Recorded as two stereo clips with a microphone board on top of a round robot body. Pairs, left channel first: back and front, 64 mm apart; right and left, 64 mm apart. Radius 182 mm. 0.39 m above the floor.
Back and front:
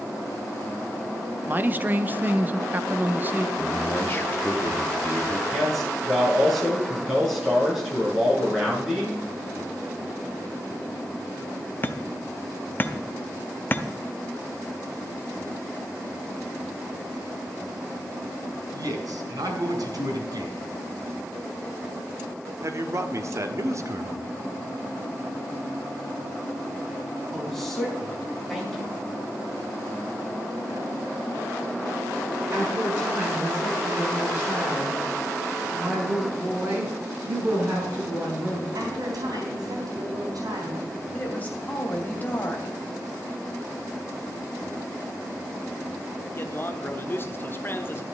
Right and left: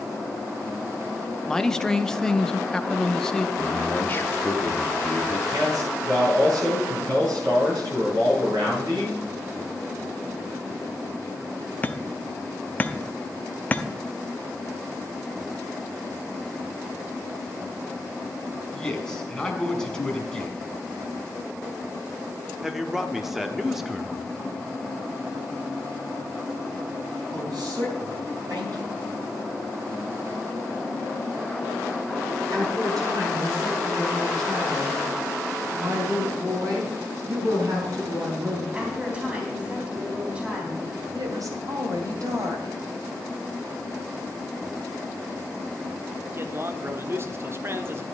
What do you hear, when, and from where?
1.5 s a man speaking: 15° right, 1.0 m
3.6 s a man speaking: 135° right, 1.5 m
5.5 s a man speaking: 85° left, 8 m
11.8 s hammering: 140° right, 1.0 m
18.7 s a man speaking: 10° right, 3 m
22.6 s a man speaking: 5° left, 1.6 m
27.3 s a woman speaking: 95° left, 5.5 m
32.5 s a woman speaking: 65° left, 7.5 m
38.7 s a woman speaking: 20° left, 4 m
41.1 s a woman speaking: 115° left, 3 m
46.4 s a man speaking: 135° left, 1.5 m